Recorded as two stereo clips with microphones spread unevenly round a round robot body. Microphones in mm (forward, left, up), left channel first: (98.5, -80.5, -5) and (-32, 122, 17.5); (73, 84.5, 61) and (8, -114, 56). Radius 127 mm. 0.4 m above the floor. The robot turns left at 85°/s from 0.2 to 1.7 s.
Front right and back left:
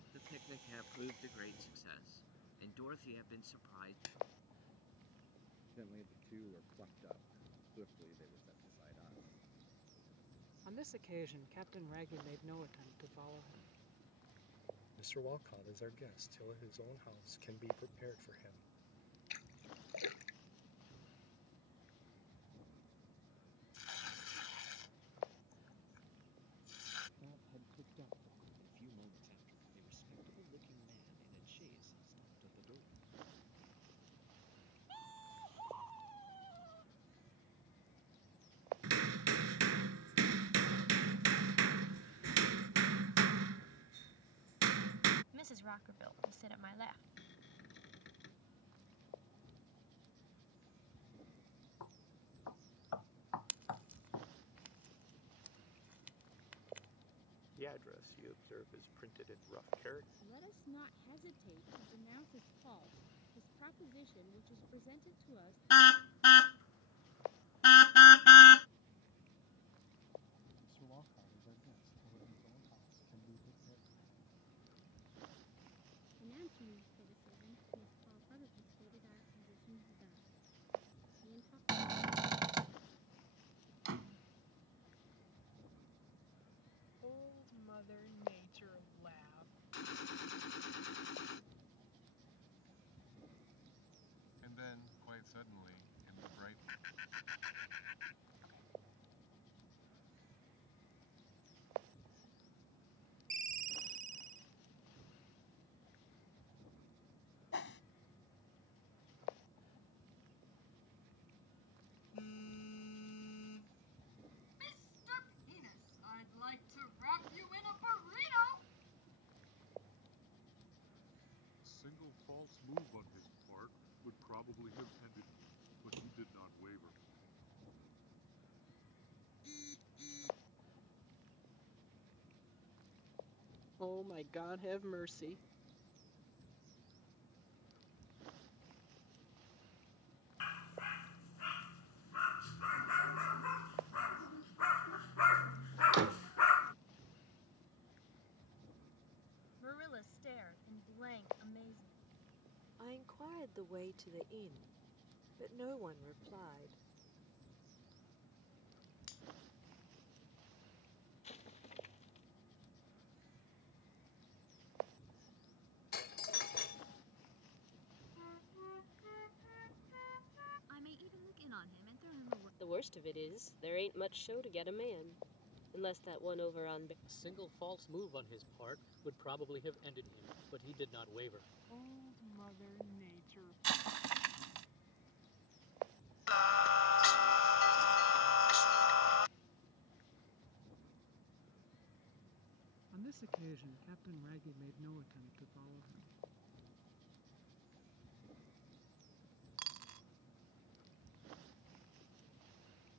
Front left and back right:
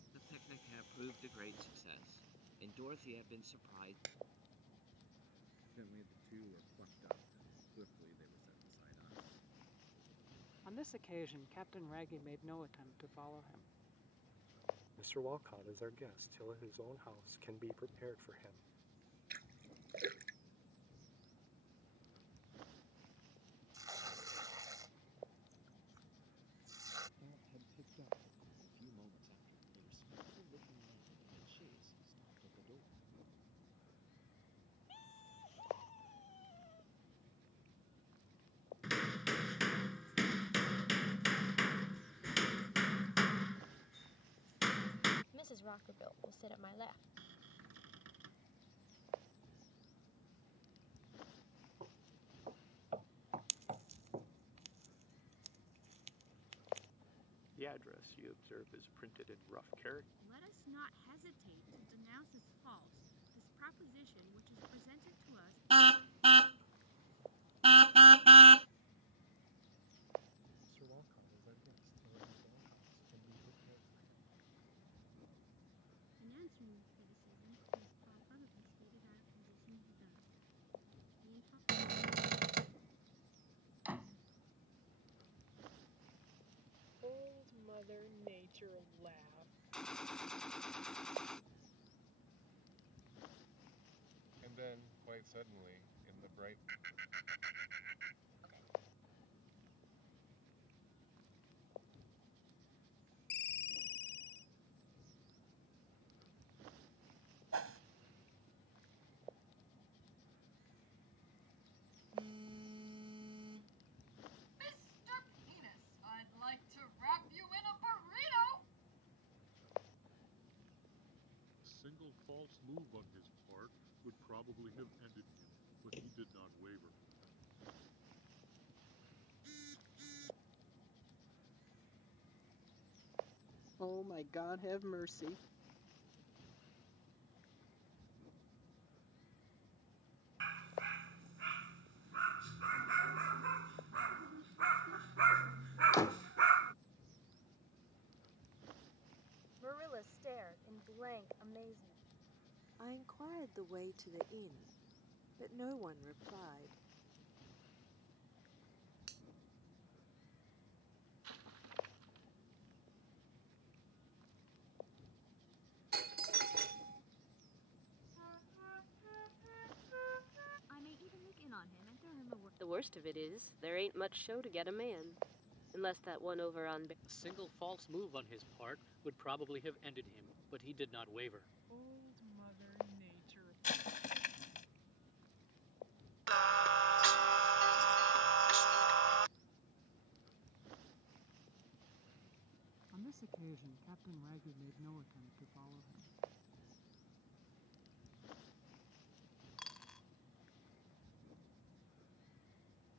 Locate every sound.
0.1 s a man speaking: 80° left; by 4.0 s 50° right
4.0 s a clap: 80° right
5.8 s a man speaking: 155° right
10.6 s a woman speaking: 155° left
15.0 s a man speaking: 30° right
19.3 s a splash: 65° right
23.7 s tearing paper: 35° right
27.2 s a man speaking: 170° right
28.6 s a man speaking: straight behind
34.9 s laughter: 135° left
38.8 s hammering: 160° left
45.3 s a woman speaking: 140° left
47.2 s a cupboard door: 110° right
51.8 s knocking: 50° right
53.5 s a pop: 150° right
57.6 s a man speaking: straight ahead
60.2 s a woman speaking: 130° right
65.7 s a car horn: 45° right
70.6 s a man speaking: 130° right
76.2 s a woman speaking: 150° right
81.7 s a cupboard door: 160° right
83.8 s a door slam: 170° left
87.0 s a woman speaking: 60° right
89.7 s a gunshot: 15° right
94.4 s a man speaking: 65° right
96.7 s laughter: 80° right
103.3 s a ringtone: 70° left
107.5 s a whoosh: 100° right
112.1 s a phone buzzing: 40° right
114.6 s a shout: 100° right
121.6 s a man speaking: 90° right
125.9 s a drawer: 130° left
129.4 s a phone buzzing: 125° right
133.8 s a woman speaking: 15° left
140.4 s a dog barking: 80° right
145.9 s a door slam: 140° left
149.6 s a woman speaking: 35° right
152.8 s a woman speaking: 165° right
159.1 s a finger snap: 70° right
161.2 s an explosion: 125° right
165.9 s a doorbell: 90° right
168.2 s a flute: 100° right
170.7 s a woman speaking: 155° left
172.6 s a woman speaking: 35° right
177.0 s a man speaking: 15° right
181.7 s a woman speaking: 140° right
183.6 s an explosion: 130° left
186.3 s singing: 90° right
192.9 s a woman speaking: 175° left
199.6 s a dropped coin: 160° left